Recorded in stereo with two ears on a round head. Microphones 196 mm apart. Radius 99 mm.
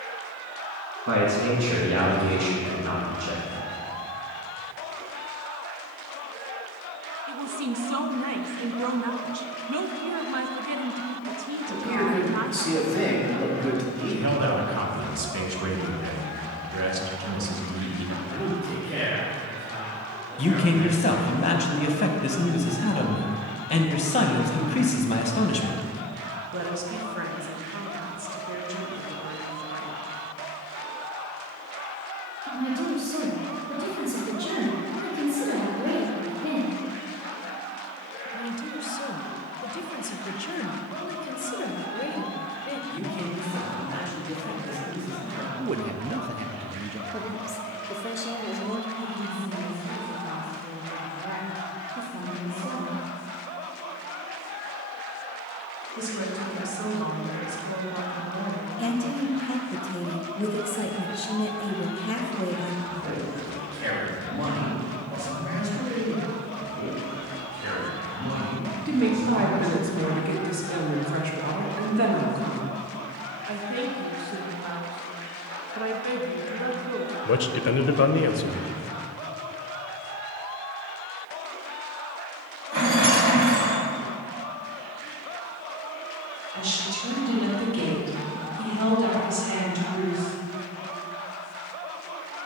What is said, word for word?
By its nature, the allegation could not be checked. It will seem so nice and grown up. No fear of my forgetting to put the tea to beer. You see a thing that looked good to eat. Held out a confidence space waiting for him. Dressed to Missus D. Take care. You came yourself to imagine the effect this news has had on me, and your silence increases my astonishment. Let us be friends and confidence to bear journey my dear sir, the difference of the journey, I consider how great it would have been. My dear sir, the difference of the journey, I consider how great it would have been. You came yourself to imagine the effect this news has had on me. You wouldn't have nothing happen to you, perhaps the fresh air is more potent than the This work took her so long to explore what the world. Antony palpitated with excitement. She met Abel halfway down the road. Carrot, money, some raspberry. Carrot, money. It makes five minutes more to get this film in fresh water, and then I'll come. I thank you, Sir Mouse, but I beg you to let go. Much depended upon the answer. As she turned in at the gate, he held out his hand to Ruth.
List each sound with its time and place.
1.1 s a man speaking: 80° right, 1.3 m
7.3 s a woman speaking: 80° right, 0.6 m
11.7 s a man speaking: 5° left (ahead or behind), 2.5 m
14.1 s a man speaking: 75° right (ahead or behind), 1.1 m
18.2 s a man speaking: 30° right (ahead or behind), 3 m
20.4 s a man speaking: 30° left (ahead or behind), 0.8 m
26.5 s a woman speaking: 60° right (ahead or behind), 1.0 m
32.5 s a woman speaking: 45° right (ahead or behind), 1.3 m
38.2 s a woman speaking: 35° left (ahead or behind), 0.6 m
42.9 s a man speaking: 10° left (ahead or behind), 3 m
45.6 s a man speaking: 30° right (ahead or behind), 0.5 m
47.1 s a woman speaking: 15° left (ahead or behind), 0.5 m
49.0 s a woman speaking: 25° right (ahead or behind), 1.3 m
56.0 s a woman speaking: 80° right, 1.7 m
58.8 s a woman speaking: 25° left (ahead or behind), 0.8 m
62.9 s a man speaking: 15° right (ahead or behind), 2.5 m
66.6 s a man speaking: 80° right, 2 m
68.8 s a woman speaking: 45° right (ahead or behind), 1.1 m
73.5 s a woman speaking: 80° right, 1.1 m
77.2 s a man speaking: 60° left (ahead or behind), 0.5 m
82.7 s a rattle: 50° right (ahead or behind), 2.5 m
86.5 s a woman speaking: 80° right, 2.5 m